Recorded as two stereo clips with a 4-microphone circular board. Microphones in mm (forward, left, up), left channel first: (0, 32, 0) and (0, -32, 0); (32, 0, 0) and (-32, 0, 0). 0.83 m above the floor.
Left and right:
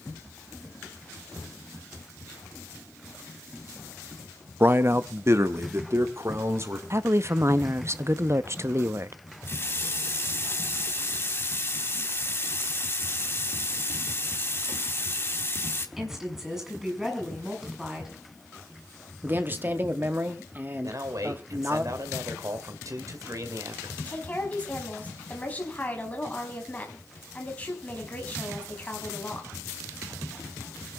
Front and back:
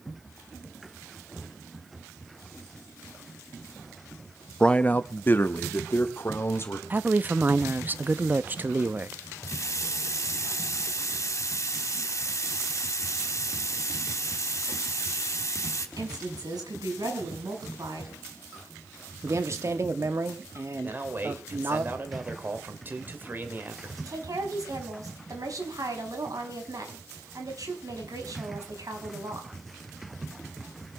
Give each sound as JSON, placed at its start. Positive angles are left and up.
{"t": 4.6, "sound": "a man speaking", "azimuth_deg": -65, "distance_m": 0.8}
{"t": 6.9, "sound": "a woman speaking", "azimuth_deg": -125, "distance_m": 0.7}
{"t": 9.4, "sound": "a running tap", "azimuth_deg": 40, "distance_m": 1.3}
{"t": 16.0, "sound": "a woman speaking", "azimuth_deg": -175, "distance_m": 6.5}
{"t": 19.2, "sound": "a man speaking", "azimuth_deg": -145, "distance_m": 1.8}
{"t": 20.8, "sound": "a man speaking", "azimuth_deg": -120, "distance_m": 2.5}
{"t": 24.0, "sound": "a woman speaking", "azimuth_deg": 155, "distance_m": 5.0}